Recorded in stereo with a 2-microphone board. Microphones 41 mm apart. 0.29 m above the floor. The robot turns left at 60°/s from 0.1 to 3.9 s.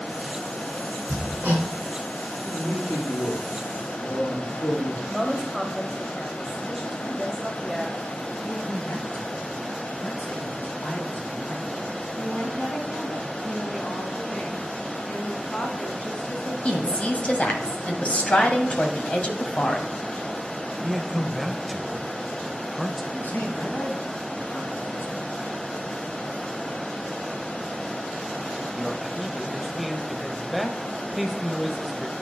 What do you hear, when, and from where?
1.1 s hammering: 40° right (ahead or behind), 3 m; by 1.6 s 65° right (ahead or behind), 3 m
2.4 s a man speaking: 170° left, 4 m; by 5.0 s 80° left, 4 m
5.1 s a woman speaking: centre (ahead or behind), 1.1 m
8.4 s a man speaking: 55° left (ahead or behind), 1.7 m
12.2 s a woman speaking: 30° left (ahead or behind), 2.5 m
16.6 s a woman speaking: 30° left (ahead or behind), 1.5 m
20.8 s a man speaking: centre (ahead or behind), 0.9 m
23.1 s a man speaking: 60° left (ahead or behind), 2 m
28.8 s a man speaking: centre (ahead or behind), 0.9 m